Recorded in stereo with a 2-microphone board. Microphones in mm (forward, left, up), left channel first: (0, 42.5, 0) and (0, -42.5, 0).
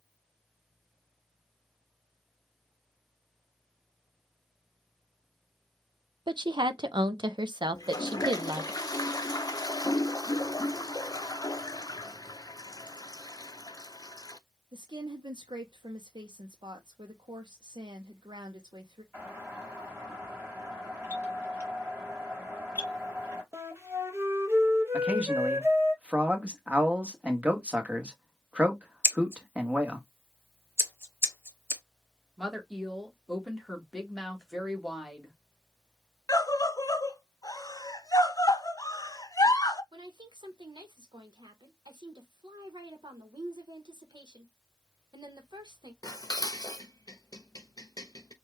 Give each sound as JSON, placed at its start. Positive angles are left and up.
{"t": 6.3, "sound": "a woman speaking", "side_deg": -75, "distance_m": 0.5}
{"t": 7.7, "sound": "a toilet flushing", "side_deg": 50, "distance_m": 0.5}
{"t": 14.7, "sound": "a woman speaking", "side_deg": -70, "distance_m": 0.7}
{"t": 19.1, "sound": "a doorbell", "side_deg": -20, "distance_m": 3.0}
{"t": 23.5, "sound": "a flute", "side_deg": -30, "distance_m": 0.9}
{"t": 24.9, "sound": "a man speaking", "side_deg": -15, "distance_m": 1.2}
{"t": 29.0, "sound": "scissors", "side_deg": 30, "distance_m": 0.7}
{"t": 32.4, "sound": "a woman speaking", "side_deg": -5, "distance_m": 1.4}
{"t": 36.3, "sound": "a scream", "side_deg": 50, "distance_m": 0.7}
{"t": 39.9, "sound": "a woman speaking", "side_deg": -65, "distance_m": 1.0}
{"t": 46.0, "sound": "dishes clattering", "side_deg": 50, "distance_m": 0.8}